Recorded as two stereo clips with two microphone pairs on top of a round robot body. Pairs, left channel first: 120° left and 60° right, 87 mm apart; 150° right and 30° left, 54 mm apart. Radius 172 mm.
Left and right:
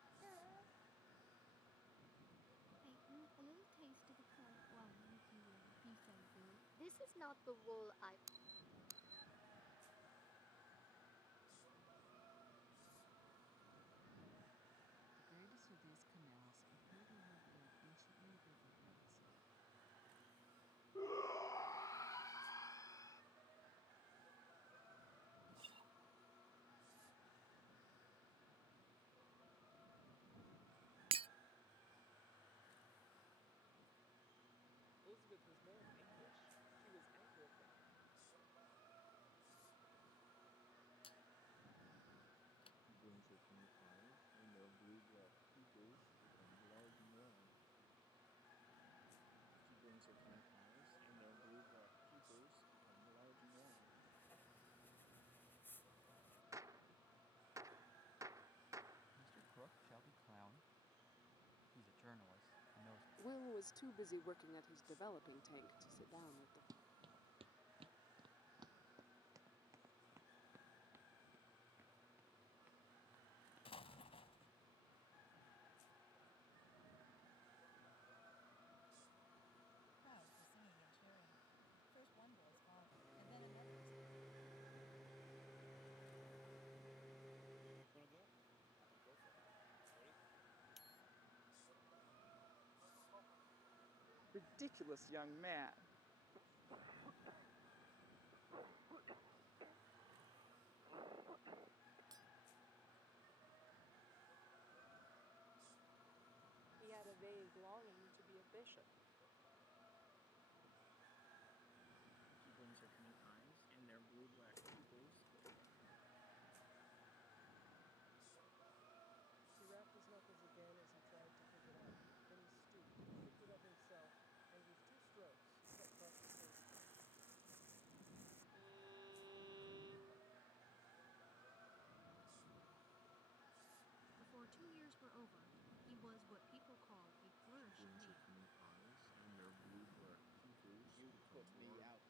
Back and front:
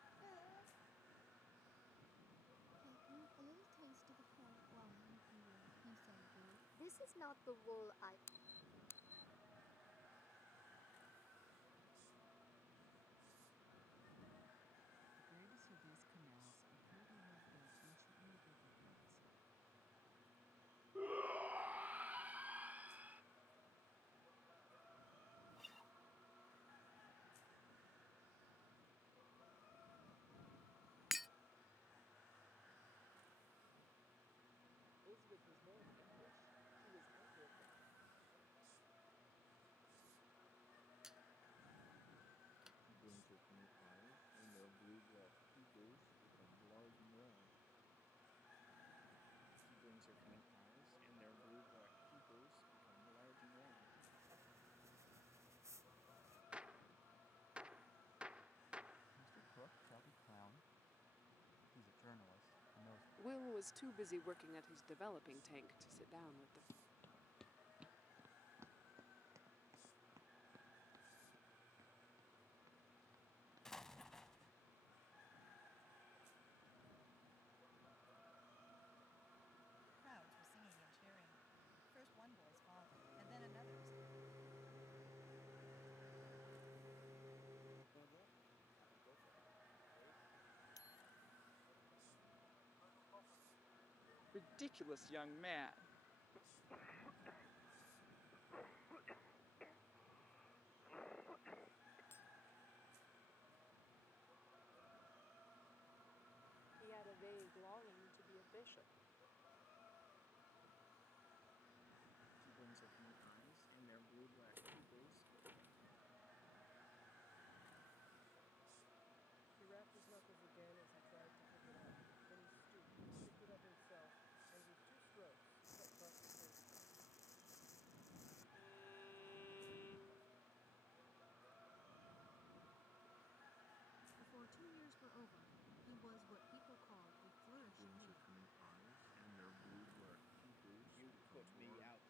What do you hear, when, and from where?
0.2 s a child speaking: 140° right
2.8 s a woman speaking: 15° left
6.7 s a woman speaking: 160° right
8.3 s a squeak: 110° right
15.2 s a woman speaking: 10° right
20.9 s a shout: 85° left
25.5 s a guitar: 65° right
31.1 s breaking glass: 55° right
35.0 s a woman speaking: 25° left
41.0 s a squeak: 110° left
42.8 s a man speaking: 170° left
49.6 s a man speaking: 55° right
54.1 s writing: 55° left
56.5 s a gunshot: 35° right
59.2 s a man speaking: 145° right
63.2 s a woman speaking: 120° left
66.7 s running footsteps: 110° right; by 74.5 s 10° left
73.7 s an explosion: 130° left
80.0 s a woman speaking: 120° left
82.9 s a microwave: 30° left
88.0 s a bicycle bell: 145° right
92.8 s a man speaking: 100° right
94.3 s a woman speaking: 55° right
96.3 s a cough: 75° right
102.1 s breaking glass: 105° right
106.8 s a woman speaking: 115° right
112.4 s a man speaking: 165° right
114.5 s a rattle: 75° left
119.6 s a woman speaking: 105° right
125.6 s crumpling: 125° right
128.5 s a violin: 100° right
134.2 s a woman speaking: 140° right
137.6 s a man speaking: 25° right
140.9 s a man speaking: 105° right